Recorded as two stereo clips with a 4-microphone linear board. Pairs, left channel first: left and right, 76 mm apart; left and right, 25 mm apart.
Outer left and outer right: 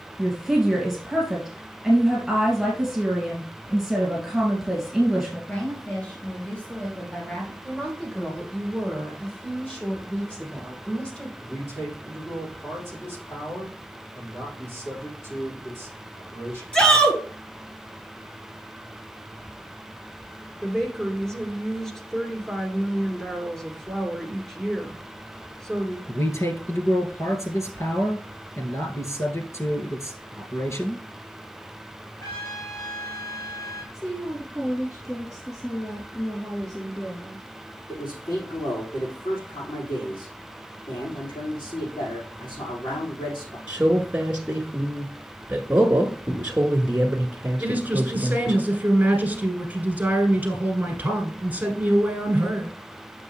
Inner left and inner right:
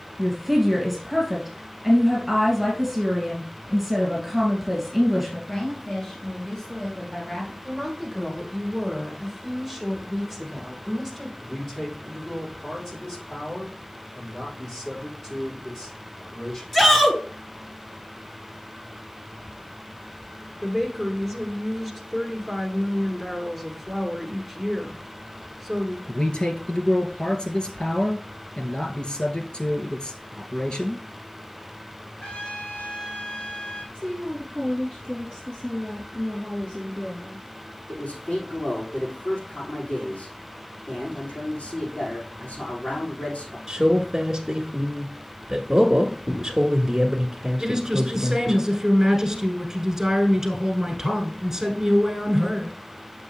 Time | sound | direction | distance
0.2 | a woman speaking | 5° right (ahead or behind) | 2.5 m
5.5 | a woman speaking | 20° left (ahead or behind) | 2 m
7.6 | a woman speaking | 10° left (ahead or behind) | 3.5 m
11.4 | a man speaking | 30° left (ahead or behind) | 5 m
16.7 | a shout | 10° left (ahead or behind) | 1.9 m
20.6 | a woman speaking | 5° left (ahead or behind) | 2.0 m
26.1 | a man speaking | 40° left (ahead or behind) | 2.5 m
32.2 | a trumpet | 70° left (ahead or behind) | 5 m
33.9 | a woman speaking | 40° left (ahead or behind) | 3.5 m
37.9 | a man speaking | 70° left (ahead or behind) | 5 m
43.7 | a man speaking | 15° right (ahead or behind) | 1.2 m
47.6 | a woman speaking | 20° right (ahead or behind) | 1.6 m